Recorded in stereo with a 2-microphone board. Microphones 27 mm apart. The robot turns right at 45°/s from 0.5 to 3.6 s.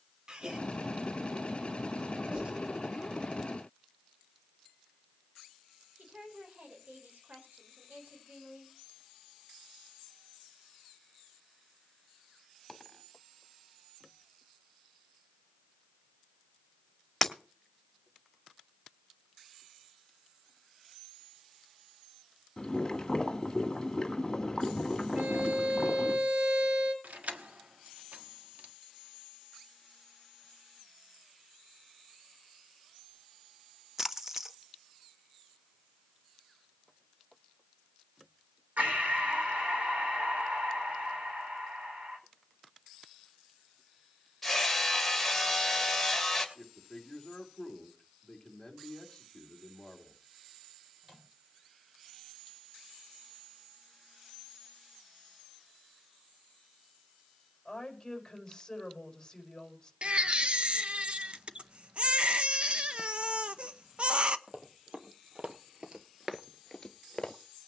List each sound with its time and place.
0.3 s a gasp: 20° right (ahead or behind), 4.5 m; by 0.6 s 25° right (ahead or behind), 4.5 m
2.3 s writing: 35° right (ahead or behind), 9 m; by 2.6 s 45° right (ahead or behind), 9 m
6.0 s a woman speaking: 85° right, 5 m
12.7 s a dropped coin: 10° left (ahead or behind), 1.6 m
17.2 s breaking glass: 5° left (ahead or behind), 1.5 m
22.6 s boiling: 15° left (ahead or behind), 2.5 m
25.2 s a violin: 65° right (ahead or behind), 4 m
27.0 s keys jangling: 80° right, 1.4 m
34.0 s a splash: 15° right (ahead or behind), 0.5 m
38.8 s breathing: 80° right, 4.5 m
44.4 s hammering: 5° left (ahead or behind), 2.5 m
46.5 s a man speaking: 20° left (ahead or behind), 3.5 m
51.0 s a microwave: 15° right (ahead or behind), 3 m
57.6 s a woman speaking: 20° left (ahead or behind), 5 m
60.0 s a baby crying: 45° right (ahead or behind), 0.6 m
64.5 s running footsteps: 65° right (ahead or behind), 2.5 m; by 67.3 s 40° left (ahead or behind), 1.5 m